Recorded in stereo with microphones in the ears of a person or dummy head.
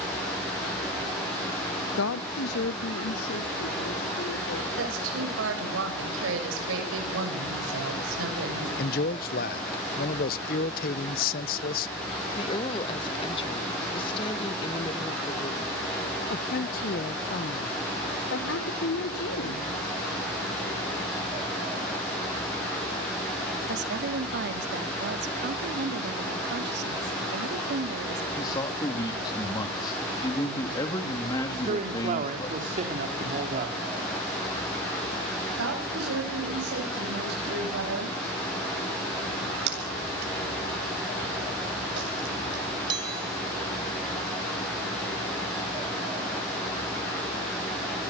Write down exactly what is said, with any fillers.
God preserve you in safety. Prince Tunbart Walk portrayed as greatly woman, and George laughed, one of those irritating, senseless. The Earl, as he entered, was standing in the middle of the room. The Prince wheeled homeward. But how could he not join? As everyone finds that once comprehended in their consciousness, everything that is. He sought for weeks and months. He went through every imaginable thing. Flower was thick enough to hold up. God preserve you in safety, most dear brother.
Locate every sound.
2.0 s a woman speaking: 85° left, 0.7 m; by 4.7 s 80° left, 3.5 m
4.8 s a woman speaking: 80° right, 7 m
8.8 s a man speaking: 45° left (ahead or behind), 0.9 m
12.4 s a woman speaking: 30° left (ahead or behind), 1.2 m
16.3 s a woman speaking: 45° left (ahead or behind), 0.6 m
18.3 s a woman speaking: 70° left (ahead or behind), 4.5 m
23.7 s a woman speaking: 60° right (ahead or behind), 2.5 m
28.4 s a man speaking: 20° left (ahead or behind), 2.5 m
31.5 s a man speaking: 40° right (ahead or behind), 3.5 m
35.6 s a woman speaking: 90° right, 7 m
39.2 s a splash: 65° right (ahead or behind), 8.5 m
42.9 s a chime: 25° right (ahead or behind), 1.8 m